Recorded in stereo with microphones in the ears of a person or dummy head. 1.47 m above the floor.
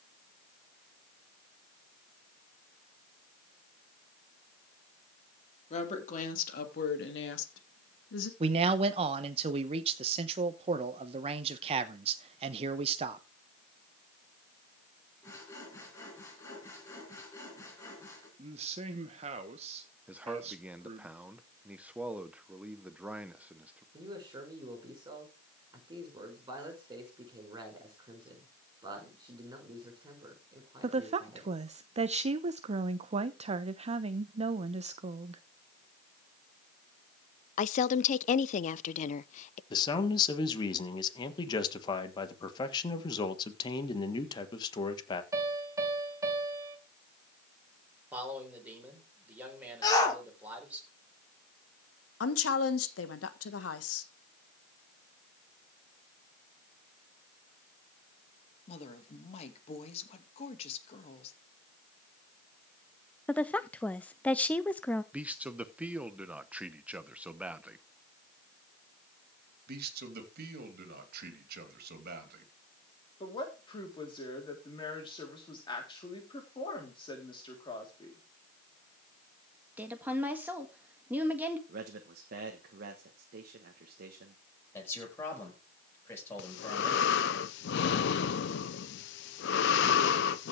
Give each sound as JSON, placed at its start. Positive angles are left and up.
{"t": 5.7, "sound": "a woman speaking", "side_deg": 45, "distance_m": 3.0}
{"t": 8.4, "sound": "a man speaking", "side_deg": -35, "distance_m": 0.9}
{"t": 15.2, "sound": "sawing", "side_deg": 10, "distance_m": 3.5}
{"t": 18.4, "sound": "a man speaking", "side_deg": -35, "distance_m": 1.3}
{"t": 20.1, "sound": "a man speaking", "side_deg": -10, "distance_m": 0.7}
{"t": 23.9, "sound": "a man speaking", "side_deg": -25, "distance_m": 5.5}
{"t": 30.8, "sound": "a woman speaking", "side_deg": -40, "distance_m": 0.9}
{"t": 37.6, "sound": "a woman speaking", "side_deg": 45, "distance_m": 0.5}
{"t": 39.7, "sound": "a man speaking", "side_deg": 30, "distance_m": 1.5}
{"t": 45.3, "sound": "a piano", "side_deg": -15, "distance_m": 3.5}
{"t": 48.1, "sound": "a man speaking", "side_deg": -5, "distance_m": 4.5}
{"t": 49.8, "sound": "a shout", "side_deg": 25, "distance_m": 3.0}
{"t": 52.2, "sound": "a woman speaking", "side_deg": 75, "distance_m": 1.5}
{"t": 58.7, "sound": "a woman speaking", "side_deg": 40, "distance_m": 2.0}
{"t": 63.3, "sound": "a woman speaking", "side_deg": 5, "distance_m": 0.6}
{"t": 65.1, "sound": "a man speaking", "side_deg": -10, "distance_m": 0.8}
{"t": 69.7, "sound": "a man speaking", "side_deg": -55, "distance_m": 3.0}
{"t": 73.2, "sound": "a woman speaking", "side_deg": 20, "distance_m": 4.0}
{"t": 79.8, "sound": "a woman speaking", "side_deg": -5, "distance_m": 1.7}
{"t": 81.7, "sound": "a man speaking", "side_deg": -60, "distance_m": 1.2}
{"t": 84.7, "sound": "a man speaking", "side_deg": 15, "distance_m": 6.0}
{"t": 86.4, "sound": "breathing", "side_deg": 70, "distance_m": 0.7}